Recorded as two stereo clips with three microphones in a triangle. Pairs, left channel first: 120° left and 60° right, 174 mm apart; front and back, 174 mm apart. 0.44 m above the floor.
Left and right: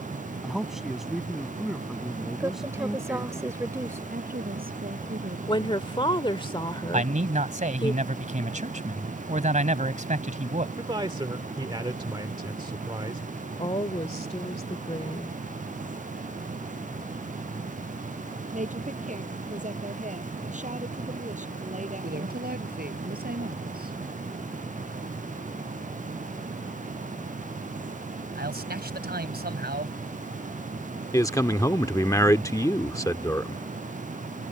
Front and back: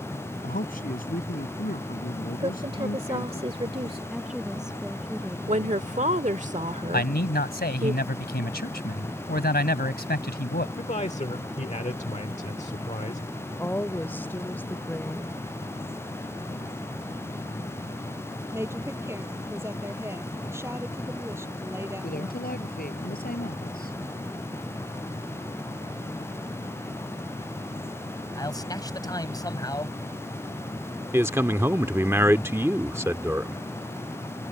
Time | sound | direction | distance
0.4 | a man speaking | 30° left | ?
2.4 | a woman speaking | 130° right | ?
4.1 | a woman speaking | 95° right | ?
5.5 | a woman speaking | 170° left | ?
6.9 | a man speaking | 20° right | ?
10.8 | a man speaking | 10° right | ?
13.6 | a woman speaking | 75° left | ?
18.5 | a woman speaking | 105° right | ?
22.0 | a woman speaking | 30° right | ?
28.4 | a man speaking | 65° right | ?
31.1 | a man speaking | 140° left | ?